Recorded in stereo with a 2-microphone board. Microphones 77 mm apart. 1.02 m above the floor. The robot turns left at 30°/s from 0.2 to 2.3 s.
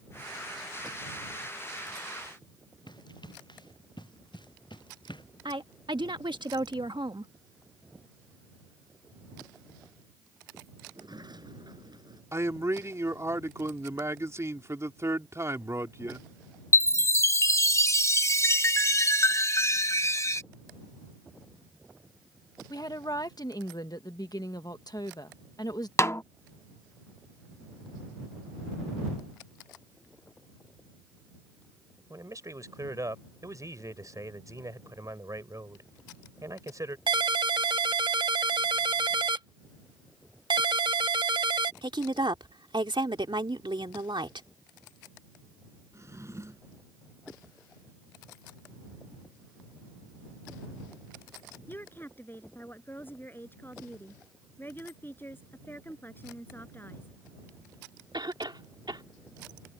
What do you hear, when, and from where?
2.9 s running footsteps: 70° left (ahead or behind); by 5.2 s 80° left
5.5 s a woman speaking: 80° right
10.8 s a sliding door: 65° right (ahead or behind)
12.3 s a man speaking: 40° right (ahead or behind)
16.7 s a chime: 40° left (ahead or behind)
22.7 s a woman speaking: 55° left (ahead or behind)
26.0 s a snare drum: 35° left (ahead or behind)
32.1 s a man speaking: 45° right (ahead or behind)
37.1 s a ringtone: 75° right (ahead or behind)
41.8 s a woman speaking: 85° right
45.9 s a drawer: 35° right (ahead or behind)
51.7 s a woman speaking: 25° left (ahead or behind)
58.1 s a cough: 70° right (ahead or behind)